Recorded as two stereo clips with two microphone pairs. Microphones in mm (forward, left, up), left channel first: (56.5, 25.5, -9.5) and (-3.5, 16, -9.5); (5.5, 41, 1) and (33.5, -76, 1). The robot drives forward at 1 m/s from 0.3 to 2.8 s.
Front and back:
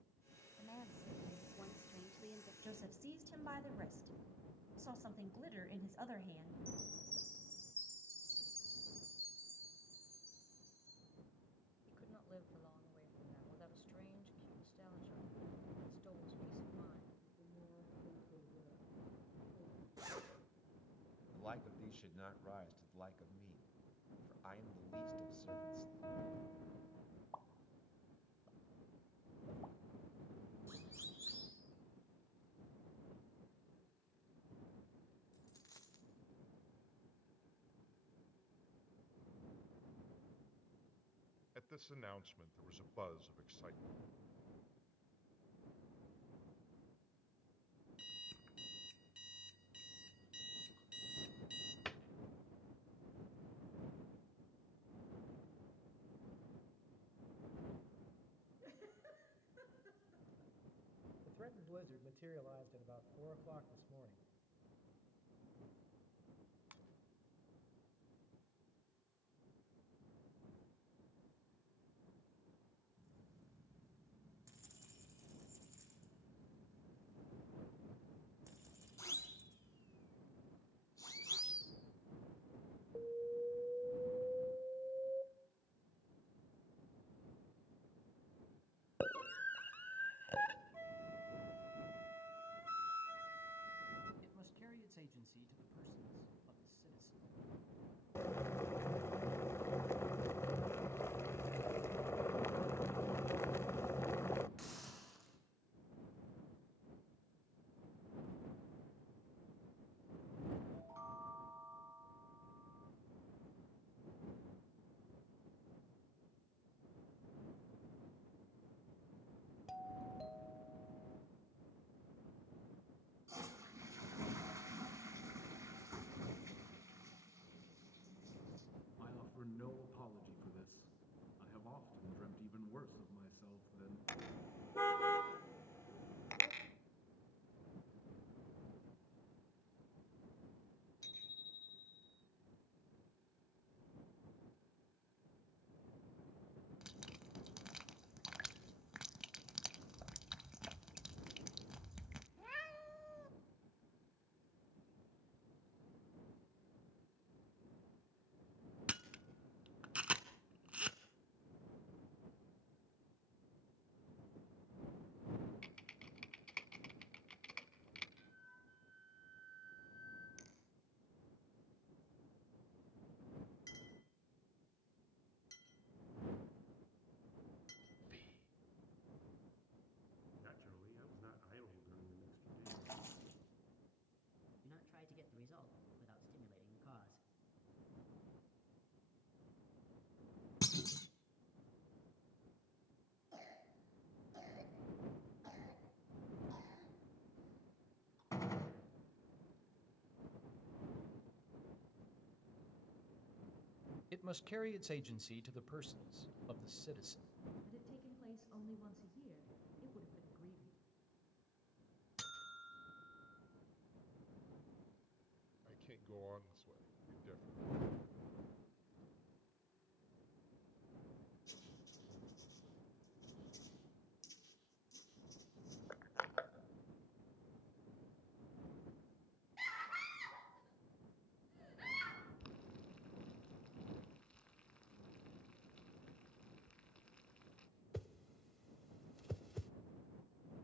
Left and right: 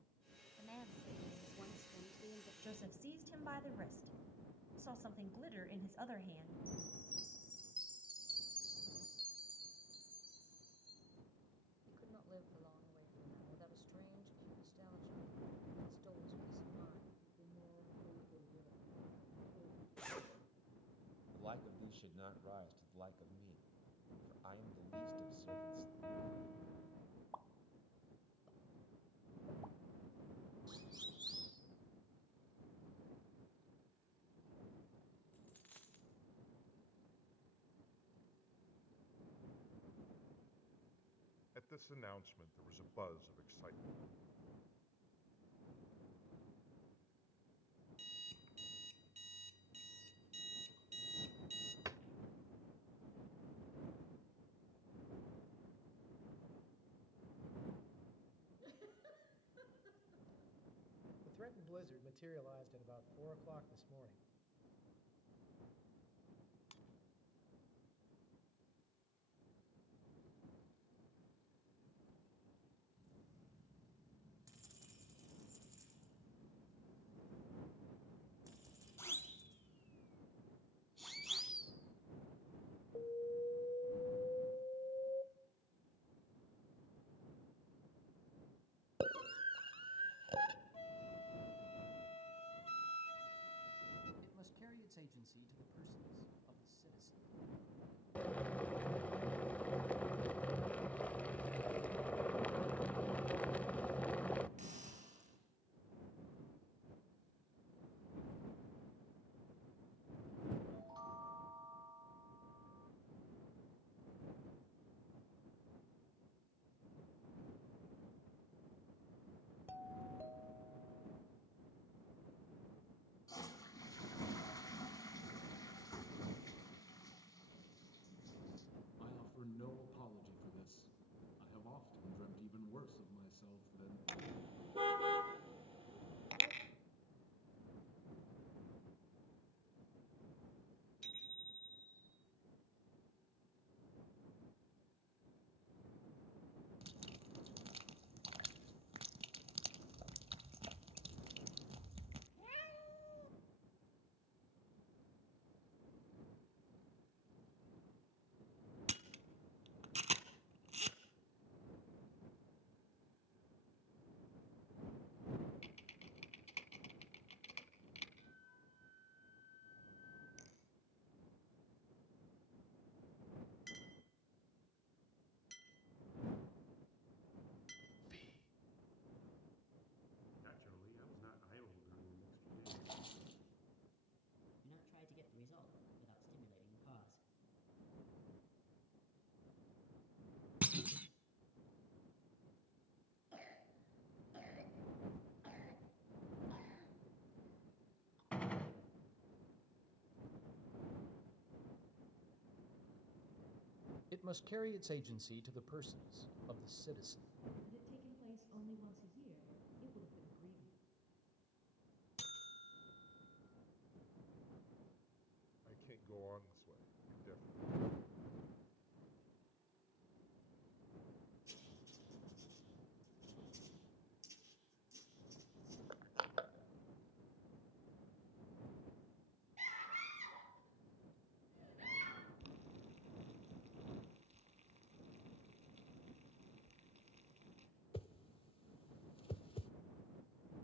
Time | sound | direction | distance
0.6 | a woman speaking | 20° left | 2 m
2.6 | a woman speaking | 140° right | 2.0 m
6.7 | a chime | 120° right | 7.5 m
11.9 | a woman speaking | 45° right | 1.5 m
17.2 | a woman speaking | 45° right | 4.5 m
20.0 | a zipper | 175° right | 4.5 m
21.3 | a man speaking | 60° right | 1.5 m
24.9 | a piano | 25° left | 3.5 m
27.3 | a pop | straight ahead | 0.6 m
30.7 | a siren | 130° right | 4.5 m
35.3 | a dropped coin | 25° left | 2.5 m
41.5 | a man speaking | 130° left | 0.9 m
48.0 | an alarm clock | 95° right | 1.8 m
51.9 | a cupboard door | 65° right | 0.6 m
58.6 | a giggle | 130° right | 4 m
61.2 | a man speaking | 155° right | 1.6 m
66.7 | a ringtone | 130° left | 1.3 m
73.0 | keys jangling | 140° right | 9 m
79.0 | a siren | 35° left | 3 m
83.0 | an alarm | 120° left | 1.1 m
89.0 | a scream | 45° right | 1.8 m
90.7 | a flute | 140° left | 0.6 m
94.2 | a man speaking | 135° right | 1.9 m
98.2 | boiling | 25° left | 0.5 m
104.6 | a hiss | 80° right | 6.5 m
110.7 | a chime | 125° right | 0.7 m
119.7 | a doorbell | 90° right | 1.3 m
123.3 | a toilet flushing | 160° left | 1.8 m
129.0 | a man speaking | 65° left | 3.5 m
134.1 | a car horn | 35° right | 4.5 m
141.0 | a bicycle bell | 20° left | 8 m
146.8 | dripping | 90° right | 0.9 m
152.4 | a cat meowing | 100° left | 1.0 m
158.9 | a camera shutter | 100° right | 1.0 m
165.6 | typing on a keyboard | 85° left | 2 m
168.2 | a flute | 80° right | 7 m
170.4 | a finger snap | 70° right | 6.5 m
173.7 | a clink | 15° left | 4 m
178.0 | whispering | 170° right | 0.9 m
180.4 | a man speaking | 165° left | 4 m
182.7 | a splash | 55° left | 3 m
184.6 | a man speaking | 130° left | 3 m
190.6 | a clunk | straight ahead | 0.6 m
193.3 | a cough | 155° right | 4.5 m
198.3 | a gunshot | 25° left | 2.5 m
204.1 | a man speaking | 90° right | 1.1 m
207.7 | a woman speaking | 70° right | 3 m
212.2 | a buzzer | 100° left | 2.5 m
215.7 | a man speaking | 130° left | 0.9 m
221.5 | writing | 10° right | 5 m
225.9 | crushing | 35° right | 0.6 m
229.6 | a scream | 80° right | 6 m
232.4 | boiling | 60° right | 2.5 m
237.9 | a whoosh | 90° left | 0.7 m